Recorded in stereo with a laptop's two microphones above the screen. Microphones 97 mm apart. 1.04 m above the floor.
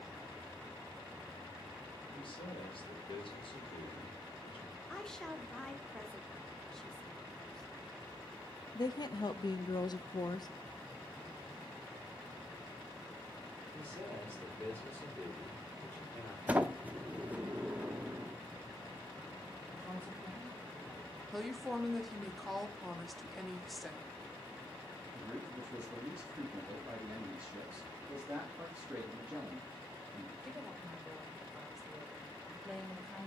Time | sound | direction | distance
2.1 | a man speaking | 65° left (ahead or behind) | 2 m
4.9 | a woman speaking | 5° left (ahead or behind) | 0.8 m
8.8 | a woman speaking | 45° left (ahead or behind) | 0.5 m
13.7 | a man speaking | 20° left (ahead or behind) | 2.5 m
16.5 | a sliding door | 15° right (ahead or behind) | 0.7 m
19.7 | a woman speaking | 30° left (ahead or behind) | 3.5 m
21.3 | a woman speaking | centre (ahead or behind) | 0.6 m
25.1 | a man speaking | 15° right (ahead or behind) | 2 m
30.4 | a woman speaking | centre (ahead or behind) | 1.3 m